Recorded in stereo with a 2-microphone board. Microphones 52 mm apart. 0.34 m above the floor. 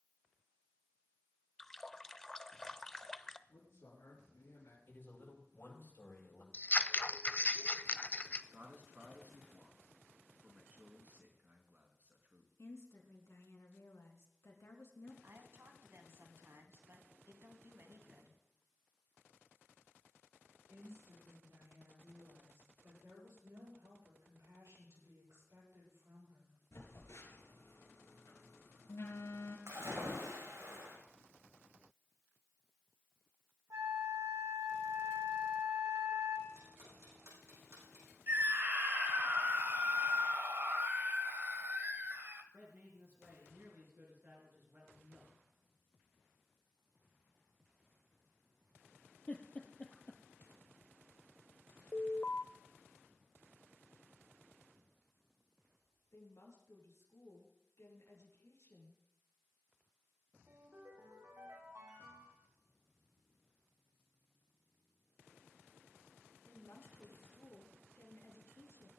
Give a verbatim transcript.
It is a little one-story Olympic. Not as proud as you want for making sake. I'm glad it's not true. Instantly, Diana realized that there was no. I have talked to them sometimes, but it don't do any good. Instantly, Diana realized that there was no help or compassion to be expected from her. Bread made in this way is nearly as good as that which is wet in milk. They must go to school, get an education. They must go to school, get an education.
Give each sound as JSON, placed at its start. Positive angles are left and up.
{"t": 1.6, "sound": "a running tap", "side_deg": 10, "distance_m": 0.6}
{"t": 3.5, "sound": "a man speaking", "side_deg": 75, "distance_m": 6.0}
{"t": 4.9, "sound": "a man speaking", "side_deg": 45, "distance_m": 10.0}
{"t": 6.5, "sound": "scissors", "side_deg": 30, "distance_m": 0.6}
{"t": 8.5, "sound": "a man speaking", "side_deg": -40, "distance_m": 3.5}
{"t": 12.6, "sound": "a woman speaking", "side_deg": 65, "distance_m": 4.0}
{"t": 15.2, "sound": "a woman speaking", "side_deg": -55, "distance_m": 3.0}
{"t": 20.7, "sound": "a woman speaking", "side_deg": -75, "distance_m": 8.5}
{"t": 26.7, "sound": "a phone buzzing", "side_deg": 75, "distance_m": 6.0}
{"t": 29.7, "sound": "a splash", "side_deg": -70, "distance_m": 8.5}
{"t": 33.7, "sound": "a flute", "side_deg": -85, "distance_m": 4.0}
{"t": 36.5, "sound": "ticking", "side_deg": -60, "distance_m": 9.5}
{"t": 38.3, "sound": "a scream", "side_deg": -45, "distance_m": 1.5}
{"t": 42.5, "sound": "a man speaking", "side_deg": -45, "distance_m": 5.0}
{"t": 49.3, "sound": "a giggle", "side_deg": 30, "distance_m": 1.6}
{"t": 51.9, "sound": "an alarm", "side_deg": 35, "distance_m": 0.8}
{"t": 56.1, "sound": "a woman speaking", "side_deg": 75, "distance_m": 6.5}
{"t": 60.5, "sound": "a ringtone", "side_deg": -75, "distance_m": 7.0}
{"t": 66.5, "sound": "a woman speaking", "side_deg": 75, "distance_m": 5.0}